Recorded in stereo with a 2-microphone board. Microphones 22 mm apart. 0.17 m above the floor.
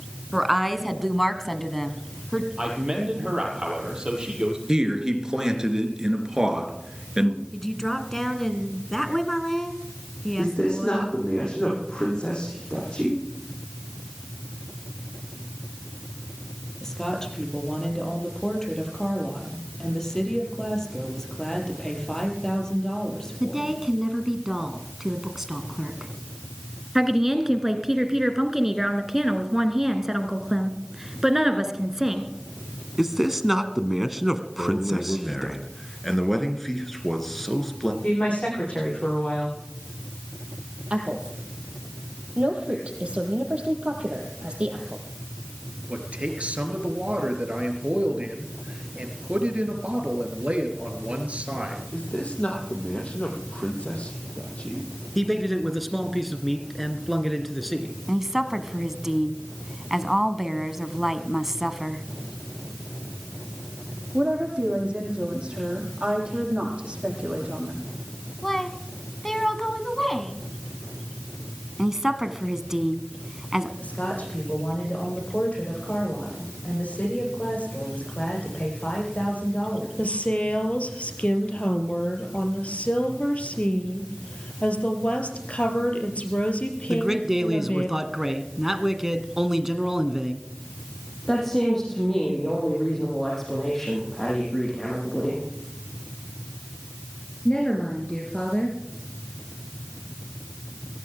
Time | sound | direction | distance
0.3 | a woman speaking | 5° right (ahead or behind) | 1.9 m
2.6 | a man speaking | 35° right (ahead or behind) | 6 m
4.7 | a man speaking | 30° right (ahead or behind) | 3 m
7.5 | a woman speaking | 15° left (ahead or behind) | 2 m
10.4 | a man speaking | 40° left (ahead or behind) | 8 m
16.8 | a woman speaking | 25° left (ahead or behind) | 5 m
23.4 | a woman speaking | 15° right (ahead or behind) | 1.5 m
26.9 | a woman speaking | 20° right (ahead or behind) | 1.6 m
33.0 | a man speaking | 15° right (ahead or behind) | 1.3 m
34.6 | a man speaking | 10° left (ahead or behind) | 2.5 m
38.0 | a woman speaking | 60° left (ahead or behind) | 10 m
40.9 | a woman speaking | 55° right (ahead or behind) | 4.5 m
45.9 | a man speaking | 65° right (ahead or behind) | 3.5 m
51.9 | a man speaking | 65° left (ahead or behind) | 4.5 m
55.1 | a man speaking | 5° left (ahead or behind) | 2.5 m
58.1 | a woman speaking | 20° right (ahead or behind) | 1.1 m
64.1 | a woman speaking | 45° right (ahead or behind) | 6.5 m
68.4 | a woman speaking | 15° left (ahead or behind) | 1.3 m
71.8 | a woman speaking | 25° right (ahead or behind) | 1.3 m
73.8 | a woman speaking | 75° left (ahead or behind) | 9.5 m
80.0 | a woman speaking | 70° left (ahead or behind) | 3 m
86.9 | a man speaking | 20° right (ahead or behind) | 1.6 m
91.3 | a woman speaking | 15° left (ahead or behind) | 6 m
97.5 | a woman speaking | 45° left (ahead or behind) | 3 m